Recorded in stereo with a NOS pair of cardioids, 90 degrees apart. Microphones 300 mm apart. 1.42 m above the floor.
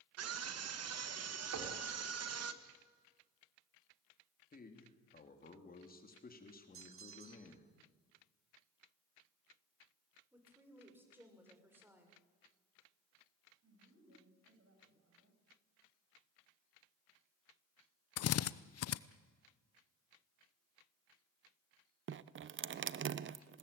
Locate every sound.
0.2 s a scream: 55° right, 1.8 m
1.5 s knocking: 60° right, 4 m
4.5 s a man speaking: 30° left, 3.5 m
6.7 s a bell: 45° right, 1.4 m
10.3 s a woman speaking: 5° right, 6 m
13.6 s a woman speaking: 50° right, 8 m
18.2 s a drill: 55° left, 0.7 m
22.1 s dripping: 40° right, 0.7 m